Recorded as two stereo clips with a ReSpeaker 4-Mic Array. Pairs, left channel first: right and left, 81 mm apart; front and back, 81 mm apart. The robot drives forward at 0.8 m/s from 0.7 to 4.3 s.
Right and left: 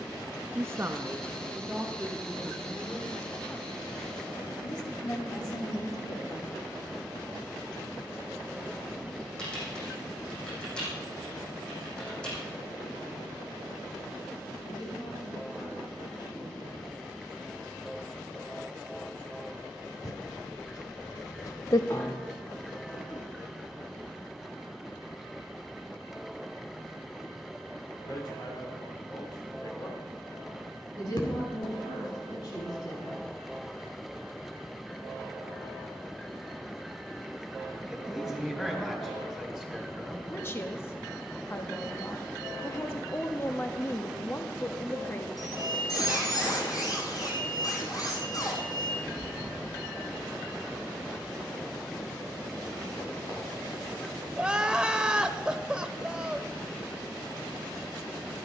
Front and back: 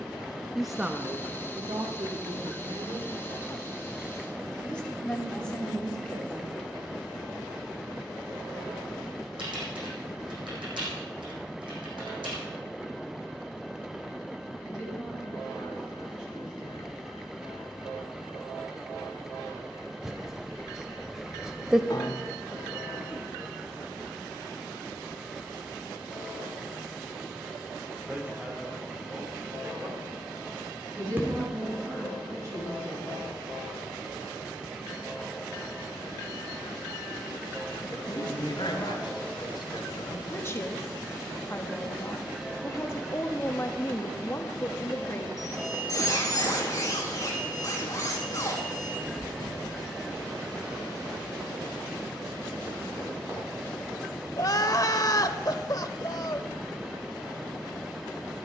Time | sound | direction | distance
0.6 | a woman speaking | 95° left | 0.6 m
4.6 | a woman speaking | 75° right | 2.5 m
9.4 | typing on a keyboard | 170° right | 6 m
14.6 | a woman speaking | 100° right | 4.5 m
20.0 | typing on a keyboard | 100° right | 0.6 m
21.9 | a piano | 35° right | 1.1 m
28.1 | hammering | 120° right | 2 m
30.9 | a woman speaking | 135° right | 7 m
37.9 | a man speaking | 5° right | 3 m
40.3 | a woman speaking | 45° right | 0.9 m
45.4 | a squeak | 50° right | 3.5 m
49.0 | footsteps | 175° right | 7 m
54.4 | crying | 15° left | 0.6 m